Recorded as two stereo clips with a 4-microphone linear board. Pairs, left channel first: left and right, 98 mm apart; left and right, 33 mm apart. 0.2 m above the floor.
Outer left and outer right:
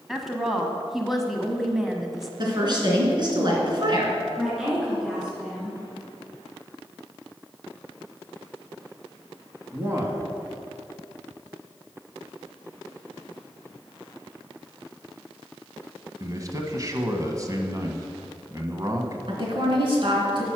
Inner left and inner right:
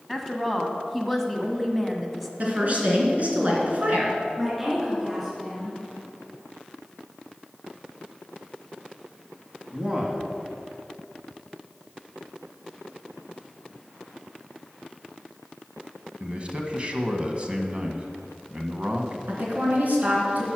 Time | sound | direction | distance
0.1 | a woman speaking | centre (ahead or behind) | 1.3 m
2.4 | a woman speaking | 45° right (ahead or behind) | 2.5 m
4.4 | a woman speaking | 5° right (ahead or behind) | 2.5 m
9.7 | a man speaking | 25° right (ahead or behind) | 1.8 m
16.2 | a man speaking | 35° right (ahead or behind) | 1.2 m
19.3 | a woman speaking | 55° right (ahead or behind) | 2.5 m